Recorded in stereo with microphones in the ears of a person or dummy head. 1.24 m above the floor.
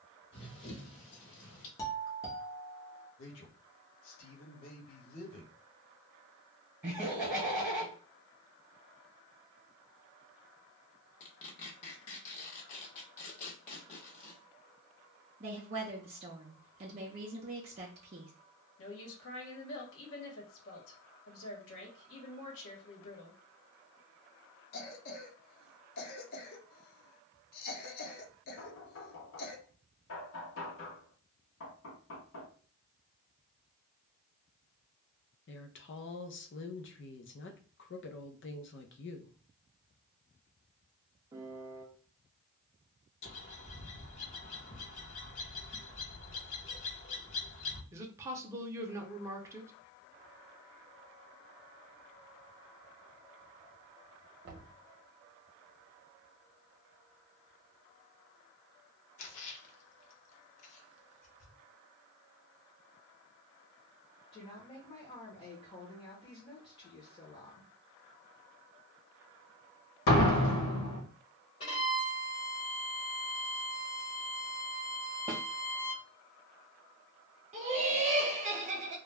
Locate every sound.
0.3 s running footsteps: 30° left (ahead or behind), 1.5 m; by 1.7 s 40° left (ahead or behind), 1.6 m
1.8 s a doorbell: 20° left (ahead or behind), 1.0 m
3.2 s a man speaking: 80° left, 1.1 m
6.8 s laughter: 20° right (ahead or behind), 0.9 m
11.2 s tearing paper: 35° left (ahead or behind), 1.0 m
15.4 s a woman speaking: 25° right (ahead or behind), 0.5 m
18.8 s a woman speaking: 75° left (ahead or behind), 1.1 m
24.7 s a cough: 55° left (ahead or behind), 0.9 m
28.6 s knocking: 75° left (ahead or behind), 0.8 m
35.5 s a woman speaking: 60° left (ahead or behind), 0.5 m
41.3 s a piano: 20° right (ahead or behind), 0.6 m
43.2 s a bird: 40° left (ahead or behind), 0.8 m
47.9 s a woman speaking: 15° right (ahead or behind), 0.7 m
54.4 s knocking: 60° right (ahead or behind), 0.8 m
59.2 s a splash: 40° left (ahead or behind), 0.8 m
64.3 s a woman speaking: 25° left (ahead or behind), 0.7 m
70.1 s a door slam: 70° left (ahead or behind), 1.2 m
71.6 s a violin: 25° left (ahead or behind), 1.1 m
75.3 s a snare drum: 25° right (ahead or behind), 0.6 m
77.5 s laughter: 35° right (ahead or behind), 0.9 m